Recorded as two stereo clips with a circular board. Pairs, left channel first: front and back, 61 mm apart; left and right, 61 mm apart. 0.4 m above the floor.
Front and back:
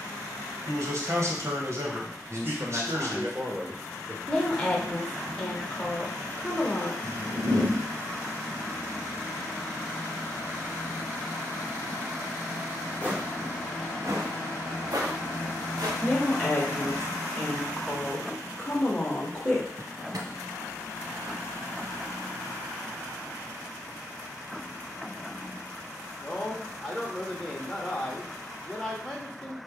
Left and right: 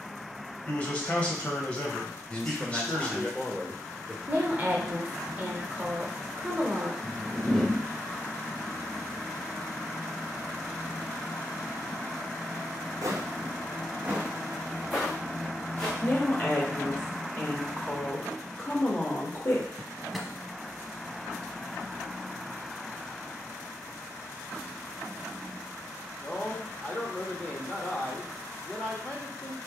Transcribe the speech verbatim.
who was as taciturn as ever, speaking scarcely forward. Now Agnes and Cole, come along. Now Agnes and Cole, come along, quick. No, I don't know the name, not I. Yet I might have been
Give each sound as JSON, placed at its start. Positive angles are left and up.
{"t": 0.7, "sound": "a man speaking", "azimuth_deg": 155, "distance_m": 1.6}
{"t": 2.3, "sound": "a man speaking", "azimuth_deg": 170, "distance_m": 1.1}
{"t": 4.3, "sound": "a woman speaking", "azimuth_deg": -70, "distance_m": 1.1}
{"t": 7.0, "sound": "a whoosh", "azimuth_deg": 170, "distance_m": 0.6}
{"t": 13.0, "sound": "footsteps", "azimuth_deg": -115, "distance_m": 1.0}
{"t": 16.0, "sound": "a woman speaking", "azimuth_deg": 60, "distance_m": 1.4}
{"t": 19.8, "sound": "a drawer", "azimuth_deg": 180, "distance_m": 0.7}
{"t": 26.2, "sound": "a man speaking", "azimuth_deg": 70, "distance_m": 1.1}